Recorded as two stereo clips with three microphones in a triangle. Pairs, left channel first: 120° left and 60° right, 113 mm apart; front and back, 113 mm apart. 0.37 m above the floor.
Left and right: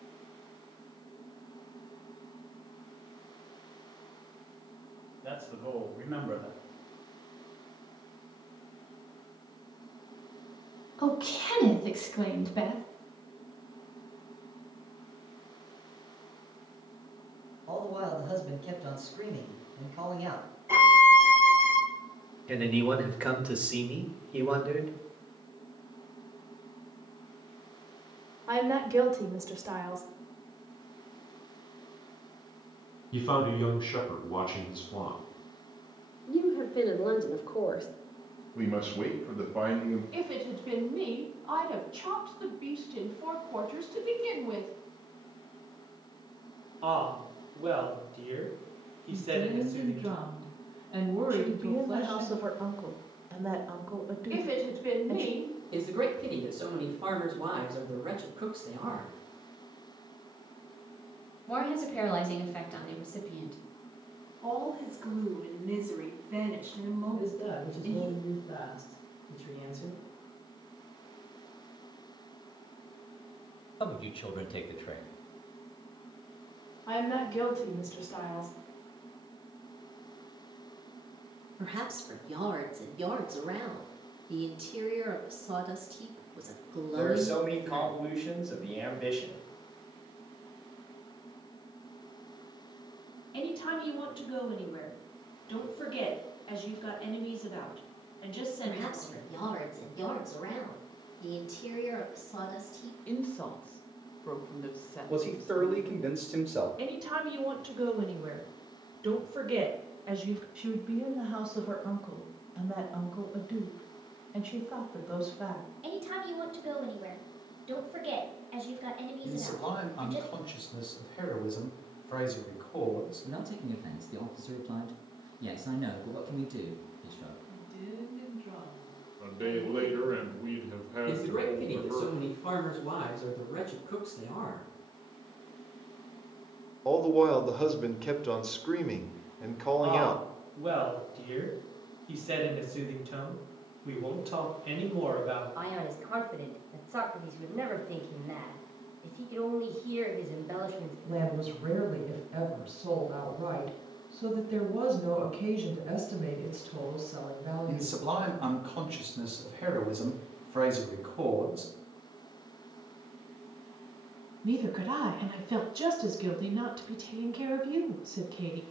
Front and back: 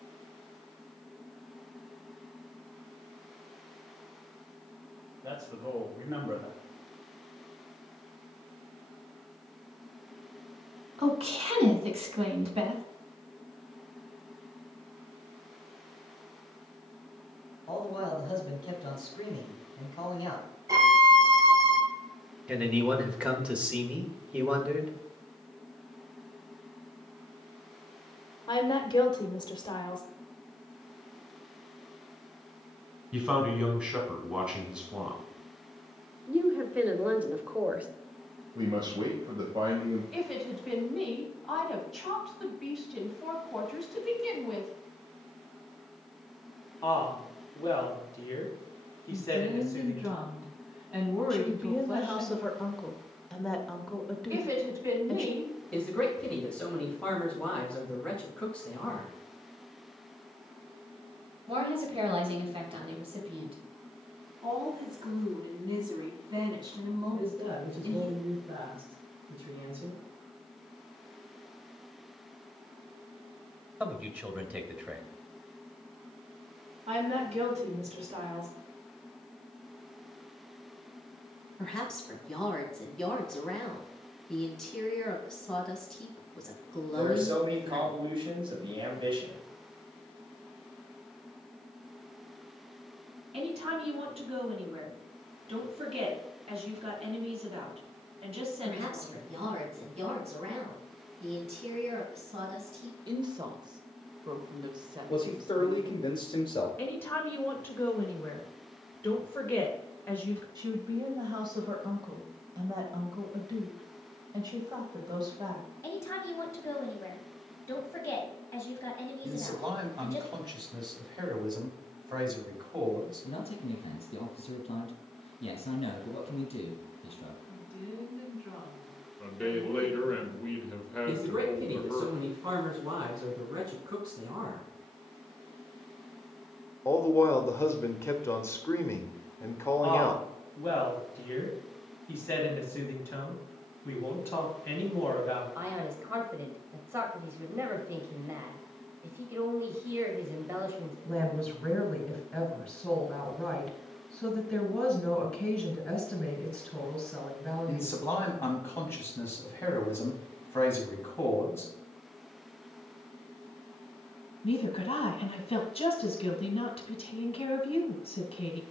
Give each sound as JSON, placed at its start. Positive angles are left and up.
{"t": 5.2, "sound": "a man speaking", "azimuth_deg": -125, "distance_m": 1.5}
{"t": 11.0, "sound": "a woman speaking", "azimuth_deg": 165, "distance_m": 2.0}
{"t": 17.7, "sound": "a man speaking", "azimuth_deg": -45, "distance_m": 3.5}
{"t": 20.7, "sound": "a violin", "azimuth_deg": -125, "distance_m": 2.0}
{"t": 22.5, "sound": "a man speaking", "azimuth_deg": -115, "distance_m": 1.2}
{"t": 28.5, "sound": "a woman speaking", "azimuth_deg": -15, "distance_m": 1.2}
{"t": 33.1, "sound": "a man speaking", "azimuth_deg": 100, "distance_m": 1.5}
{"t": 36.3, "sound": "a woman speaking", "azimuth_deg": 110, "distance_m": 1.0}
{"t": 38.5, "sound": "a man speaking", "azimuth_deg": -140, "distance_m": 1.4}
{"t": 40.1, "sound": "a woman speaking", "azimuth_deg": -90, "distance_m": 2.5}
{"t": 46.8, "sound": "a woman speaking", "azimuth_deg": -55, "distance_m": 2.5}
{"t": 49.1, "sound": "a woman speaking", "azimuth_deg": -100, "distance_m": 2.5}
{"t": 51.3, "sound": "a woman speaking", "azimuth_deg": -80, "distance_m": 1.2}
{"t": 54.3, "sound": "a woman speaking", "azimuth_deg": -120, "distance_m": 2.5}
{"t": 55.7, "sound": "a man speaking", "azimuth_deg": -80, "distance_m": 2.5}
{"t": 61.5, "sound": "a woman speaking", "azimuth_deg": -165, "distance_m": 2.5}
{"t": 64.4, "sound": "a woman speaking", "azimuth_deg": -135, "distance_m": 2.5}
{"t": 67.1, "sound": "a man speaking", "azimuth_deg": 145, "distance_m": 4.0}
{"t": 73.8, "sound": "a man speaking", "azimuth_deg": 110, "distance_m": 1.3}
{"t": 76.9, "sound": "a woman speaking", "azimuth_deg": 180, "distance_m": 3.5}
{"t": 81.6, "sound": "a woman speaking", "azimuth_deg": -85, "distance_m": 2.5}
{"t": 87.0, "sound": "a man speaking", "azimuth_deg": -145, "distance_m": 2.5}
{"t": 93.3, "sound": "a woman speaking", "azimuth_deg": 160, "distance_m": 3.0}
{"t": 98.6, "sound": "a woman speaking", "azimuth_deg": 175, "distance_m": 3.5}
{"t": 103.1, "sound": "a woman speaking", "azimuth_deg": -170, "distance_m": 1.2}
{"t": 105.1, "sound": "a man speaking", "azimuth_deg": 0, "distance_m": 1.1}
{"t": 106.8, "sound": "a woman speaking", "azimuth_deg": -60, "distance_m": 1.1}
{"t": 110.5, "sound": "a woman speaking", "azimuth_deg": -140, "distance_m": 2.5}
{"t": 115.8, "sound": "a woman speaking", "azimuth_deg": -60, "distance_m": 2.5}
{"t": 119.2, "sound": "a man speaking", "azimuth_deg": 145, "distance_m": 1.9}
{"t": 123.2, "sound": "a man speaking", "azimuth_deg": -15, "distance_m": 2.0}
{"t": 127.5, "sound": "a woman speaking", "azimuth_deg": -75, "distance_m": 3.5}
{"t": 129.2, "sound": "a man speaking", "azimuth_deg": -70, "distance_m": 1.0}
{"t": 131.1, "sound": "a man speaking", "azimuth_deg": 130, "distance_m": 3.5}
{"t": 136.8, "sound": "a man speaking", "azimuth_deg": 35, "distance_m": 0.9}
{"t": 139.8, "sound": "a woman speaking", "azimuth_deg": -65, "distance_m": 3.0}
{"t": 145.6, "sound": "a man speaking", "azimuth_deg": -115, "distance_m": 1.8}
{"t": 151.1, "sound": "a woman speaking", "azimuth_deg": -80, "distance_m": 4.0}
{"t": 157.7, "sound": "a man speaking", "azimuth_deg": -65, "distance_m": 2.5}
{"t": 164.4, "sound": "a woman speaking", "azimuth_deg": -25, "distance_m": 2.5}